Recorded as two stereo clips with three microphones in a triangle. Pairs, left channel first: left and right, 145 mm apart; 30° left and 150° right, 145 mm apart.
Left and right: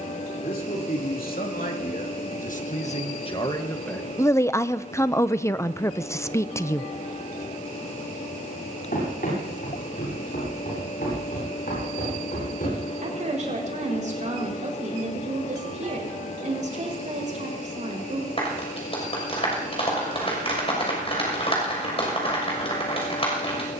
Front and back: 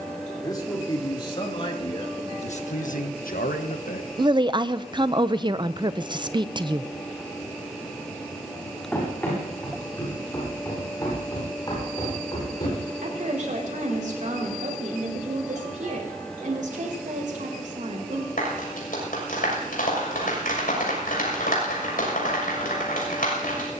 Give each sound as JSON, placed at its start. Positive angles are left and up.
{"t": 0.4, "sound": "a man speaking", "azimuth_deg": 90, "distance_m": 3.5}
{"t": 4.2, "sound": "a woman speaking", "azimuth_deg": 160, "distance_m": 0.5}
{"t": 8.9, "sound": "running footsteps", "azimuth_deg": 110, "distance_m": 8.0}
{"t": 13.0, "sound": "a woman speaking", "azimuth_deg": -120, "distance_m": 5.0}
{"t": 18.4, "sound": "a clap", "azimuth_deg": 45, "distance_m": 6.5}